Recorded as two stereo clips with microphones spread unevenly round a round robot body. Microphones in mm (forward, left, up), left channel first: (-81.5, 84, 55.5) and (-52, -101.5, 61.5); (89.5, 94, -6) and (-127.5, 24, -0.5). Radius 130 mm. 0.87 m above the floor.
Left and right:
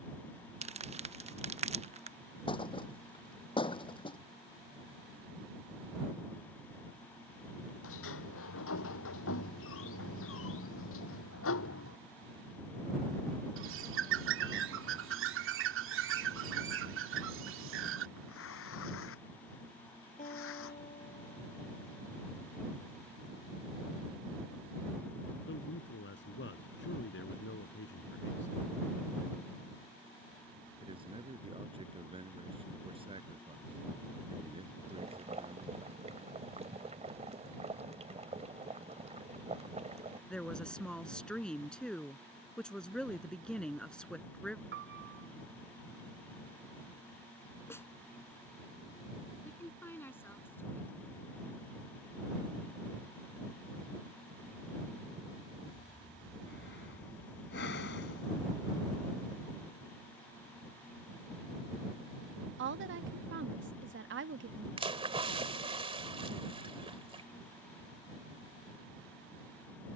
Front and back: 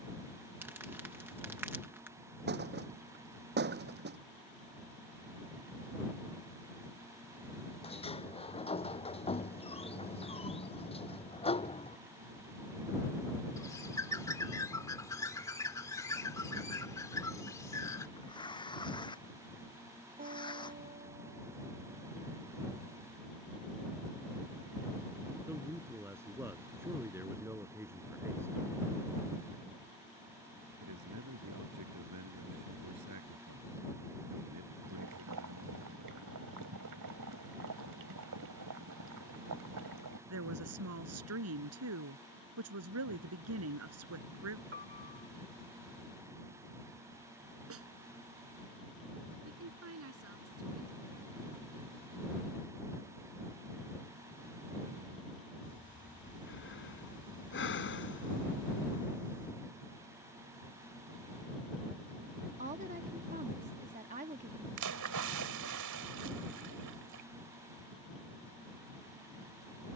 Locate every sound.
0.6 s crumpling: 85° right
2.5 s a thud: 160° left
7.8 s a sliding door: 85° left
13.6 s a bird: 60° right
18.2 s tearing paper: 90° left
20.2 s a guitar: 145° left
25.5 s a man speaking: 120° left
30.8 s a man speaking: 145° right
34.8 s boiling: 135° right
40.3 s a woman speaking: 175° right
44.7 s a piano: 105° right
47.7 s a snare drum: 175° left
49.4 s a woman speaking: straight behind
55.6 s breathing: 55° left
62.6 s a woman speaking: 100° right
64.8 s a splash: 145° right